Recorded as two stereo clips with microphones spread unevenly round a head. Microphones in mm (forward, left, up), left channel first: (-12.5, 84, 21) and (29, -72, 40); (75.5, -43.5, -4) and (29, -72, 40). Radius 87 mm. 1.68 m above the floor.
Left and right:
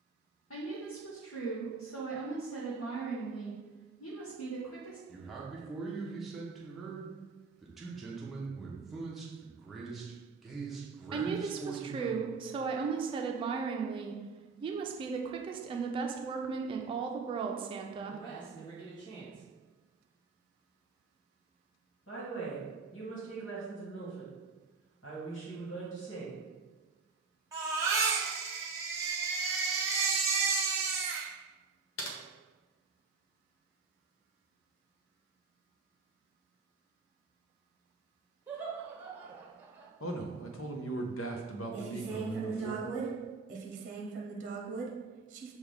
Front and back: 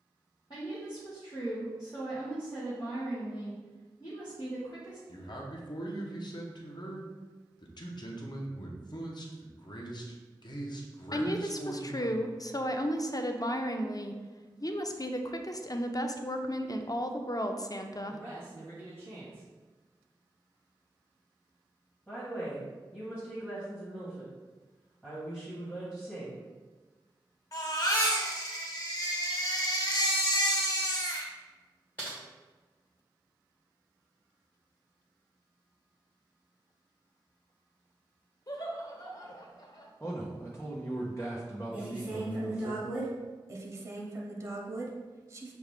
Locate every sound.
0.5 s a woman speaking: 110° left, 0.7 m
5.1 s a man speaking: 5° left, 0.6 m
11.1 s a woman speaking: 20° right, 0.5 m
18.1 s a man speaking: 175° left, 1.7 m
22.1 s a woman speaking: 130° left, 1.5 m
27.5 s a baby crying: 5° right, 0.9 m
32.0 s typing on a keyboard: 125° left, 0.6 m
38.5 s laughter: 5° left, 1.1 m
40.0 s a man speaking: 105° left, 0.6 m
41.7 s a woman speaking: 150° right, 0.9 m
43.5 s a woman speaking: 125° right, 0.8 m